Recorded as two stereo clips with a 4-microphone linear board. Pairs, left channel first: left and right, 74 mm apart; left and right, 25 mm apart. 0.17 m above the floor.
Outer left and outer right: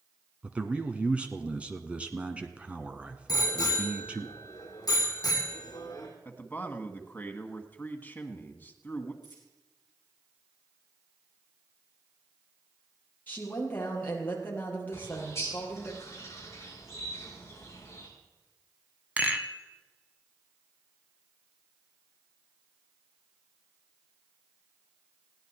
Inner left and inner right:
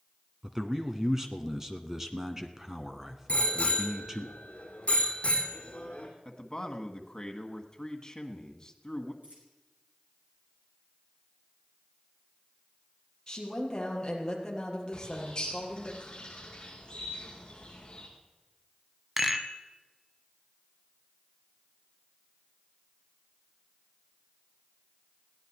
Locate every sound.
0.4 s a man speaking: 20° right (ahead or behind), 1.7 m
3.3 s a bicycle bell: 55° left (ahead or behind), 5.5 m
6.2 s a man speaking: 25° left (ahead or behind), 1.6 m
9.2 s a dropped coin: 70° right (ahead or behind), 4 m
13.3 s a woman speaking: 25° left (ahead or behind), 5.5 m
14.9 s a bird: 40° left (ahead or behind), 5 m
19.2 s a rattle: 20° right (ahead or behind), 1.3 m